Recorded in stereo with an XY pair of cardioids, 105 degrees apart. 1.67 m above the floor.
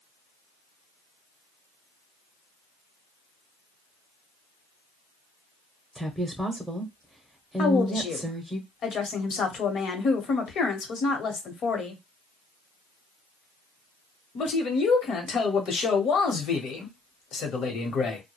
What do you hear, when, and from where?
6.0 s a woman speaking: 5° right, 0.8 m
7.6 s a woman speaking: 60° left, 1.1 m
14.3 s a man speaking: 60° left, 1.1 m